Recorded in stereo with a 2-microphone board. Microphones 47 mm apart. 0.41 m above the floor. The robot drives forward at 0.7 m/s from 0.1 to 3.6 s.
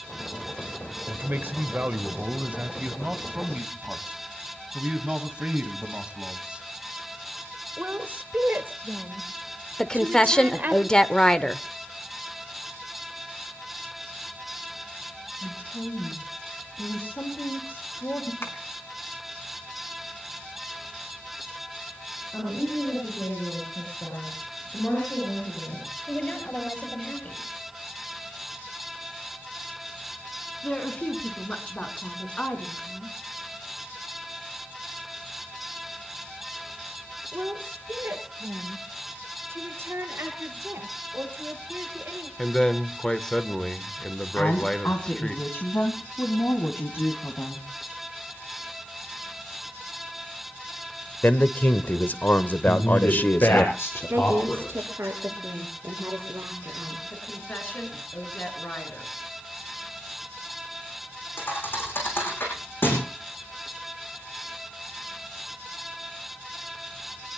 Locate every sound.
1.1 s a man speaking: 45° right (ahead or behind), 1.3 m; by 6.7 s 25° right (ahead or behind), 2.5 m
7.8 s a woman speaking: 40° right (ahead or behind), 1.9 m
9.8 s a woman speaking: 15° left (ahead or behind), 0.9 m
15.4 s a woman speaking: 50° left (ahead or behind), 2.5 m
18.4 s tapping: 60° left (ahead or behind), 3 m
22.3 s a woman speaking: 40° left (ahead or behind), 8.5 m
26.1 s a woman speaking: 30° left (ahead or behind), 8 m
30.6 s a woman speaking: 25° left (ahead or behind), 4.5 m
37.3 s a woman speaking: 50° right (ahead or behind), 8 m
42.4 s a man speaking: 15° left (ahead or behind), 1.2 m
44.4 s a woman speaking: 55° left (ahead or behind), 3 m
51.2 s a man speaking: 40° left (ahead or behind), 1.1 m
52.7 s a man speaking: 60° left (ahead or behind), 7.5 m
54.1 s a woman speaking: 60° right (ahead or behind), 6 m
57.1 s a woman speaking: 45° left (ahead or behind), 6 m
61.4 s a thud: 50° left (ahead or behind), 9.5 m